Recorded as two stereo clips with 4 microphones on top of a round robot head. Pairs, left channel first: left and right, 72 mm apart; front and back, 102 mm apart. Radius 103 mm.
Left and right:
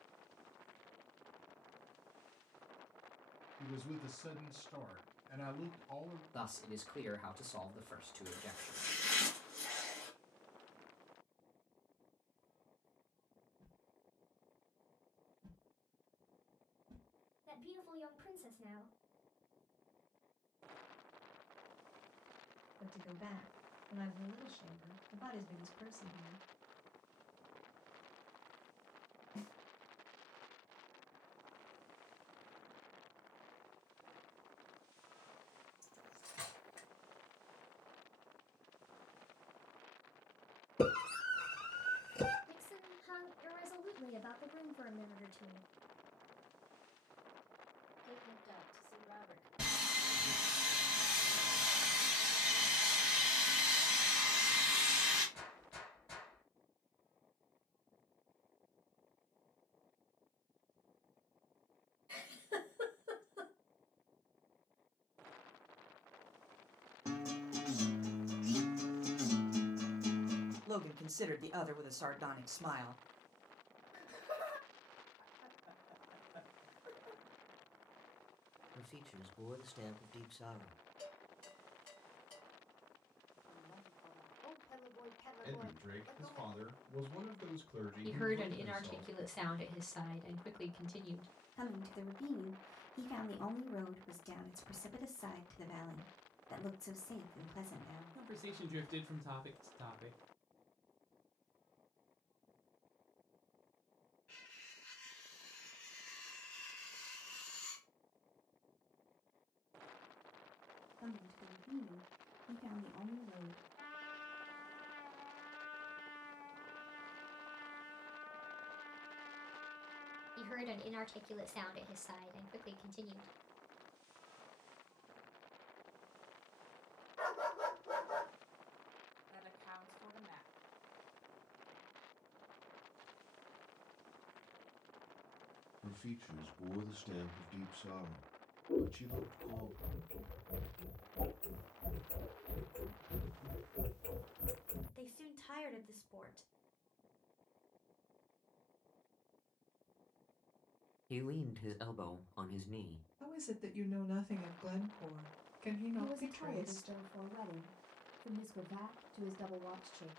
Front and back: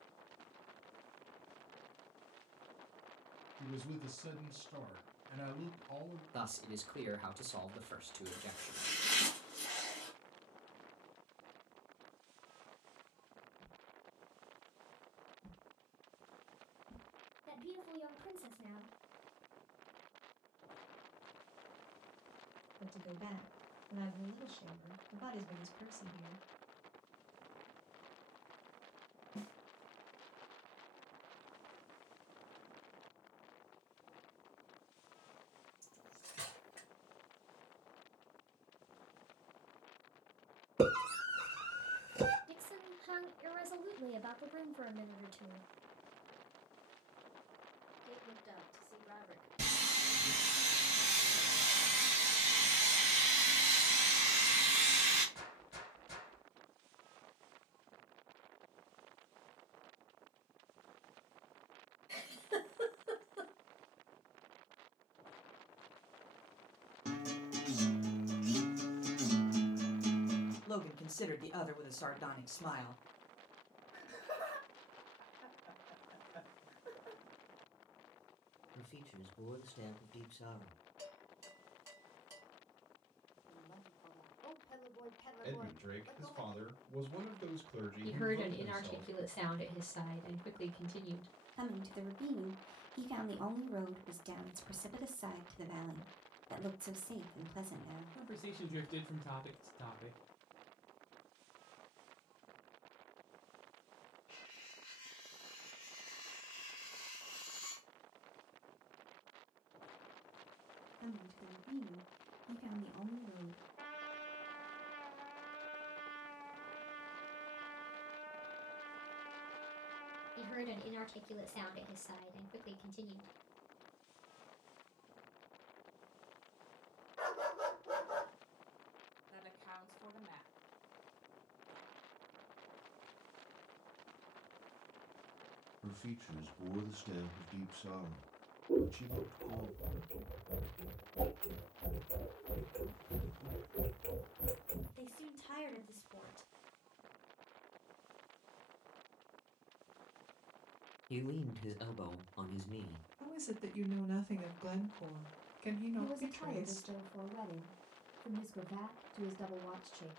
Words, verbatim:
It was with a sudden start, and I looked all around. Thus, it is clear how to solve the first two objections. That beautiful young princess now. But to go back, when I was a little shaver, about as big as Percy here. Dixon hung irresolutely about the room for a minute or two. Kate looked up to see Roderick. Logan considered the other with a sardonic smile. Her features bore the stamp of deep sorrow. Oh, peddler boy, peddler boy. Edmund Drake, his father, was one of those clergy. He heard an inarticulate sound at his side and quickly continued. Coming to the ravine, he found the only road was down its precipitous side to the valley that looked so safe and pleasant now. Conversation drifted from topic to topic. Coming to the ravine, he found the only road. He heard an inarticulate sound at his side and quickly continued. That accounts for the map. Her features bore the stamp of deep sorrow. But she looked cold. They soon tired of the sport. He leaned his elbow on his knee. How is it that you know nothing of Glencore? Can he not be traced? He was a title for a wedding, from his cravat to his double watch chain.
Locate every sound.
3.6 s a man speaking: 175° left, 1.0 m
6.3 s a man speaking: 165° left, 0.7 m
8.2 s chopping: 45° left, 1.4 m
13.6 s a whoosh: 65° right, 0.7 m
17.5 s a woman speaking: 140° right, 1.2 m
22.8 s a woman speaking: 160° right, 1.0 m
29.4 s a snare drum: 35° left, 1.0 m
35.8 s cutlery clinking: 145° right, 1.5 m
40.8 s a scream: 130° left, 1.3 m
42.5 s a woman speaking: 145° left, 0.5 m
48.0 s a woman speaking: 125° left, 0.9 m
49.6 s sawing: 170° right, 1.0 m
55.4 s a gunshot: 155° left, 1.2 m
62.1 s a giggle: 115° right, 1.0 m
67.0 s a guitar: 155° right, 0.7 m
70.7 s a man speaking: 55° right, 0.6 m
73.9 s laughter: 100° right, 1.0 m
78.8 s a man speaking: straight ahead, 0.5 m
81.0 s dishes clattering: 125° left, 1.3 m
83.5 s a woman speaking: 50° left, 0.8 m
85.4 s a man speaking: 140° right, 1.1 m
88.0 s a woman speaking: 5° left, 0.5 m
91.6 s a woman speaking: 135° left, 0.7 m
98.2 s a man speaking: 60° right, 0.5 m
104.3 s cutlery clinking: 30° left, 1.0 m
111.0 s a woman speaking: 160° right, 0.6 m
113.8 s a trumpet: 105° right, 1.4 m
120.4 s a woman speaking: 10° right, 0.6 m
127.2 s a dog barking: 110° left, 1.3 m
129.3 s a woman speaking: 125° right, 0.8 m
135.8 s a man speaking: 125° left, 0.5 m
138.7 s scissors: 95° left, 1.0 m
144.9 s a woman speaking: 15° left, 0.6 m
151.1 s a man speaking: 20° left, 0.5 m
153.2 s a woman speaking: 175° right, 0.9 m
156.0 s a woman speaking: 95° right, 0.6 m